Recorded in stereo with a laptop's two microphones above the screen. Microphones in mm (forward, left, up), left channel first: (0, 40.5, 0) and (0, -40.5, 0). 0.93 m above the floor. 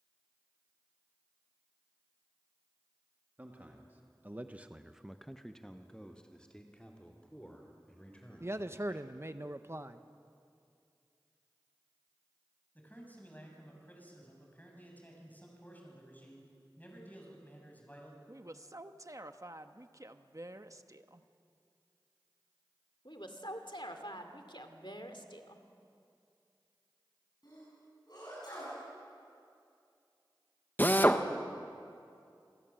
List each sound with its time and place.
3.4 s a man speaking: 20° right (ahead or behind), 1.8 m; by 9.0 s 15° left (ahead or behind), 5.5 m
8.4 s a man speaking: 30° right (ahead or behind), 0.9 m
12.8 s a man speaking: 20° left (ahead or behind), 7.5 m
18.3 s a woman speaking: 40° right (ahead or behind), 1.1 m
23.1 s a woman speaking: 75° left (ahead or behind), 2 m
27.4 s a sneeze: 55° left (ahead or behind), 7.5 m
30.8 s a drill: 25° left (ahead or behind), 0.9 m